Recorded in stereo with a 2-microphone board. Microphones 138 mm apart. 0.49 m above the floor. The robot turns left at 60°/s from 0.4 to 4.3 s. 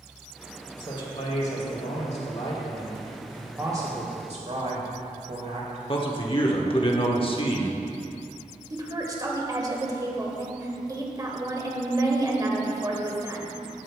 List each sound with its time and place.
0.8 s a man speaking: 145° left, 2.5 m; by 5.8 s 65° right, 2.5 m
5.9 s a man speaking: 40° left (ahead or behind), 1.1 m
8.7 s a woman speaking: 25° right (ahead or behind), 1.5 m